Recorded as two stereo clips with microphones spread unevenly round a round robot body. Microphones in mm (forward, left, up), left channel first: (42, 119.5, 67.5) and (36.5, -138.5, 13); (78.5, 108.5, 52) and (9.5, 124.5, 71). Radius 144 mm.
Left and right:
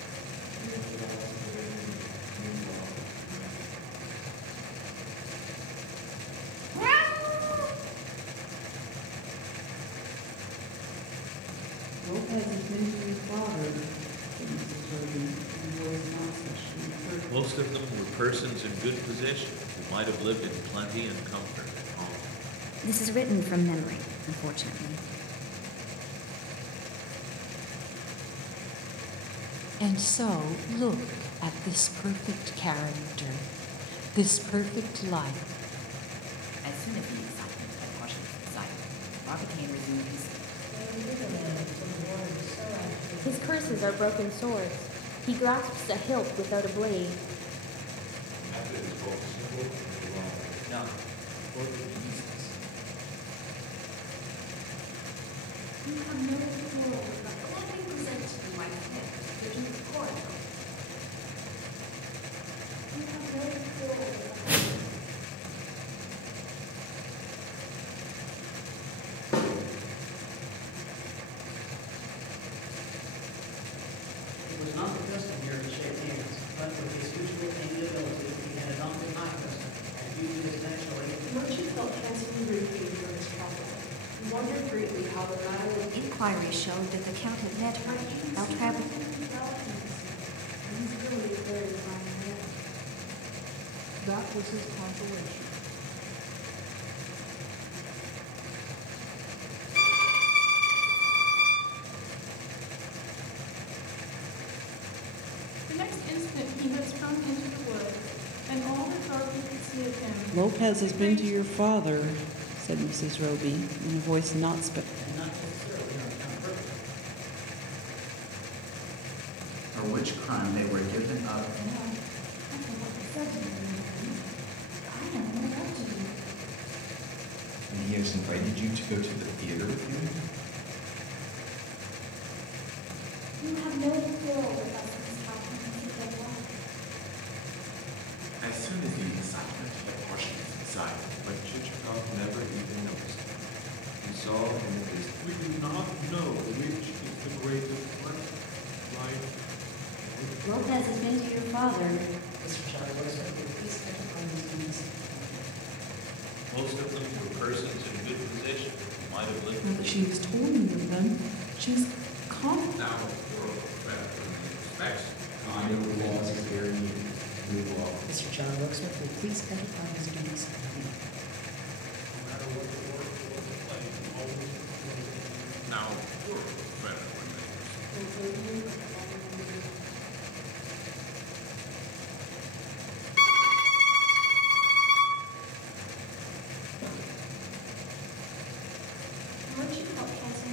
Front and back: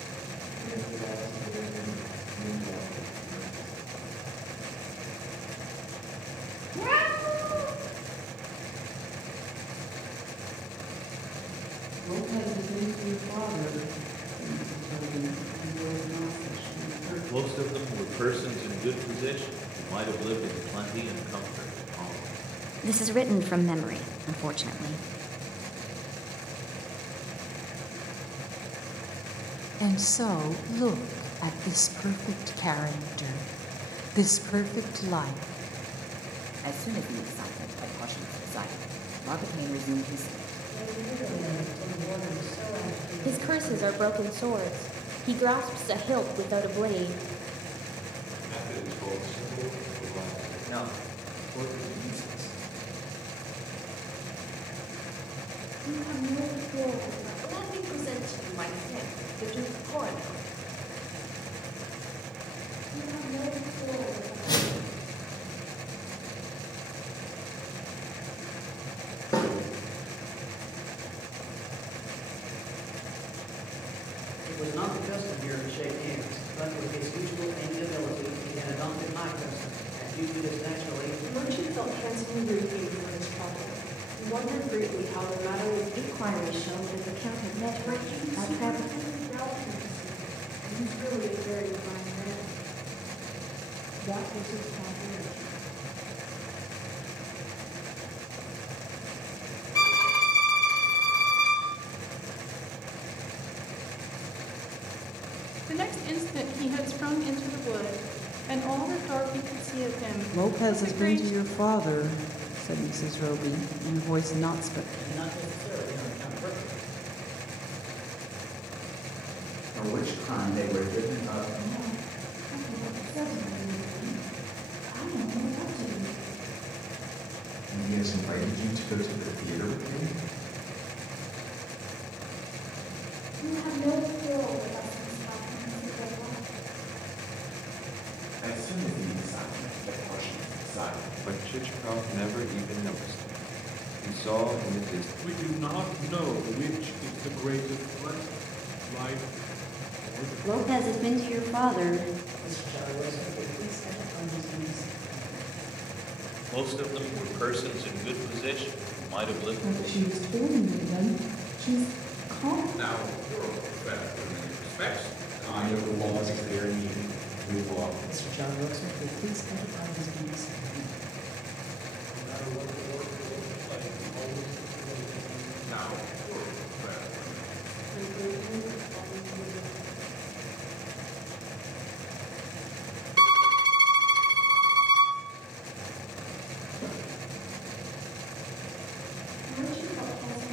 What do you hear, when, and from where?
0.6 s a man speaking: 20° left, 5 m
6.8 s a cat meowing: 95° right, 0.8 m
12.0 s a woman speaking: 150° right, 1.1 m
17.3 s a man speaking: 115° right, 0.8 m
22.8 s a woman speaking: 60° left, 0.5 m
29.8 s a woman speaking: 10° left, 0.6 m
36.6 s a man speaking: 115° left, 0.7 m
40.7 s a woman speaking: 10° left, 4.5 m
43.2 s a woman speaking: 165° left, 0.6 m
48.4 s a man speaking: 55° left, 4 m
50.7 s a man speaking: 25° left, 2 m
55.9 s a woman speaking: 125° right, 1.8 m
57.4 s a woman speaking: 60° left, 2.5 m
62.9 s a woman speaking: 10° left, 3.5 m
64.5 s a whoosh: 10° right, 1.4 m
69.3 s a snare drum: 10° left, 2.5 m
74.5 s a man speaking: 50° left, 3 m
81.2 s a woman speaking: 40° left, 4 m
85.9 s a woman speaking: 90° right, 0.8 m
87.8 s a woman speaking: 55° left, 5 m
94.0 s a woman speaking: 90° right, 0.6 m
99.8 s a violin: 30° left, 2 m
105.7 s a woman speaking: 65° left, 1.6 m
110.3 s a woman speaking: 30° right, 0.6 m
114.9 s a man speaking: 45° left, 4 m
119.8 s a man speaking: 80° right, 1.7 m
121.6 s a woman speaking: 165° right, 1.9 m
127.7 s a man speaking: 35° right, 1.5 m
133.4 s a woman speaking: 25° right, 2.5 m
138.4 s a man speaking: 130° right, 1.9 m
141.2 s a man speaking: 55° left, 1.7 m
145.2 s a man speaking: 50° left, 1.3 m
150.4 s a woman speaking: 80° left, 1.2 m
152.4 s a man speaking: 90° right, 3.5 m
156.5 s a man speaking: 75° left, 1.8 m
159.6 s a woman speaking: 130° right, 1.0 m
162.8 s a man speaking: 55° left, 4 m
165.5 s a man speaking: 55° left, 3 m
168.1 s a man speaking: 140° right, 0.9 m
172.1 s a man speaking: straight ahead, 4 m
175.7 s a man speaking: 65° right, 1.2 m
177.9 s a woman speaking: 10° left, 2 m
183.2 s a violin: 145° left, 1.0 m
186.8 s a snare drum: 20° left, 5 m
189.5 s a woman speaking: 120° right, 2.5 m